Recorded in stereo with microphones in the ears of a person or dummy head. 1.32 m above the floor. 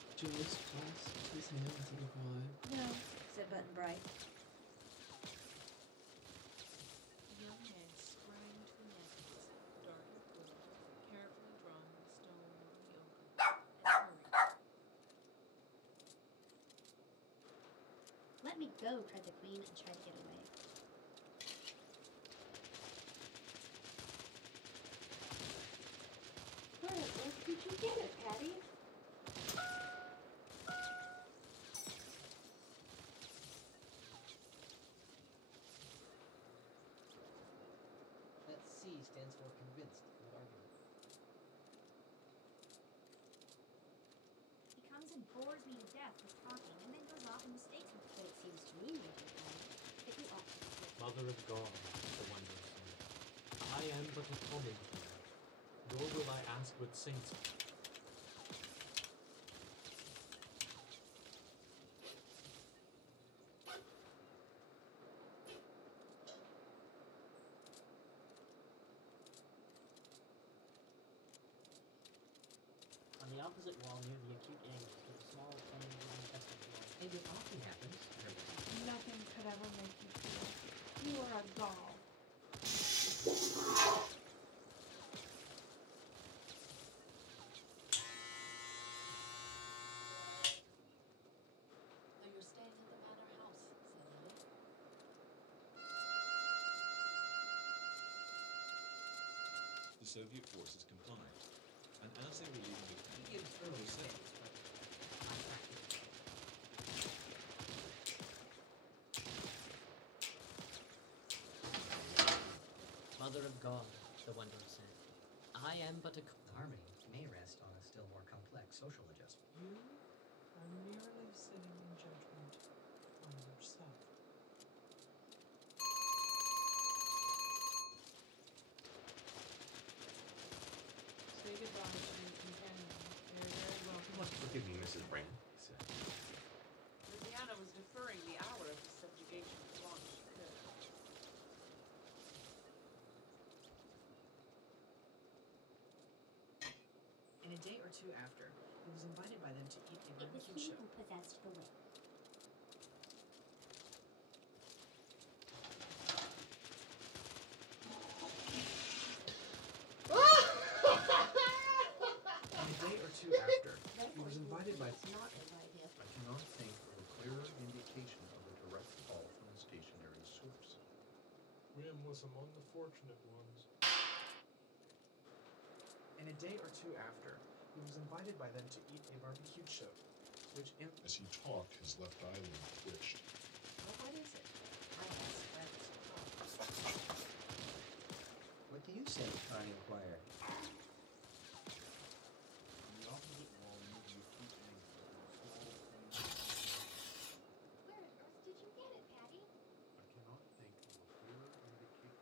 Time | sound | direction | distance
0.2 | a woman speaking | 40° left (ahead or behind) | 1.2 m
2.6 | a woman speaking | 45° right (ahead or behind) | 0.7 m
7.3 | a woman speaking | 65° right (ahead or behind) | 0.6 m
13.4 | a dog barking | 30° left (ahead or behind) | 1.3 m
18.4 | a woman speaking | 45° left (ahead or behind) | 1.3 m
21.4 | a camera shutter | 40° left (ahead or behind) | 1.2 m
26.8 | a woman speaking | 5° left (ahead or behind) | 0.6 m
29.5 | a chime | 70° left (ahead or behind) | 0.9 m
31.7 | a bell | 15° left (ahead or behind) | 0.6 m
38.5 | a man speaking | 20° left (ahead or behind) | 0.6 m
44.8 | a woman speaking | 55° left (ahead or behind) | 1.3 m
48.2 | a woman speaking | 45° right (ahead or behind) | 1.1 m
51.0 | a man speaking | 35° left (ahead or behind) | 0.7 m
57.4 | typing on a keyboard | 80° left | 0.5 m
62.0 | a zipper | 35° right (ahead or behind) | 1.2 m
66.3 | a cowbell | 50° right (ahead or behind) | 1.2 m
73.2 | a man speaking | 35° right (ahead or behind) | 0.7 m
77.0 | a man speaking | 50° right (ahead or behind) | 1.1 m
78.7 | a woman speaking | 40° left (ahead or behind) | 0.5 m
82.7 | a toilet flushing | 25° right (ahead or behind) | 0.5 m
87.9 | a buzzer | 65° left (ahead or behind) | 0.9 m
92.2 | a woman speaking | 70° right (ahead or behind) | 1.0 m
95.8 | a violin | 40° right (ahead or behind) | 0.6 m
100.0 | a man speaking | 35° right (ahead or behind) | 0.5 m
103.2 | a man speaking | 65° left (ahead or behind) | 1.2 m
105.9 | a finger snap | 70° left (ahead or behind) | 0.6 m
111.6 | a crack | 45° right (ahead or behind) | 0.8 m
113.2 | a man speaking | 75° left (ahead or behind) | 0.6 m
116.4 | a man speaking | 85° left | 0.8 m
119.5 | a woman speaking | 70° left (ahead or behind) | 1.0 m
125.8 | a phone ringing | 20° left (ahead or behind) | 0.6 m
131.3 | a woman speaking | 75° left (ahead or behind) | 1.0 m
134.1 | a man speaking | 40° right (ahead or behind) | 0.7 m
137.1 | a woman speaking | 20° left (ahead or behind) | 0.5 m
143.7 | knocking | 50° left (ahead or behind) | 0.9 m
147.4 | a man speaking | 75° right (ahead or behind) | 1.0 m
150.2 | a woman speaking | 40° right (ahead or behind) | 1.1 m
155.5 | a crack | 35° right (ahead or behind) | 0.9 m
157.8 | a toilet flushing | 40° left (ahead or behind) | 0.6 m
159.3 | laughter | 25° right (ahead or behind) | 0.8 m
162.6 | a man speaking | 20° right (ahead or behind) | 0.7 m
163.9 | a woman speaking | 65° right (ahead or behind) | 1.1 m
166.0 | a man speaking | 65° left (ahead or behind) | 1.1 m
171.7 | a man speaking | 60° left (ahead or behind) | 1.1 m
173.8 | a clap | 40° right (ahead or behind) | 0.5 m
176.2 | a man speaking | 10° right (ahead or behind) | 0.7 m
181.0 | a man speaking | 60° left (ahead or behind) | 1.2 m
183.8 | a woman speaking | 80° right | 0.6 m
186.4 | writing | 55° right (ahead or behind) | 0.9 m
188.7 | a man speaking | 80° right | 0.6 m
190.4 | a clunk | 40° left (ahead or behind) | 1.5 m
192.8 | a man speaking | 55° left (ahead or behind) | 1.4 m
196.1 | tearing paper | 30° left (ahead or behind) | 1.3 m
197.9 | a woman speaking | 65° left (ahead or behind) | 1.2 m
200.0 | a man speaking | 35° right (ahead or behind) | 0.6 m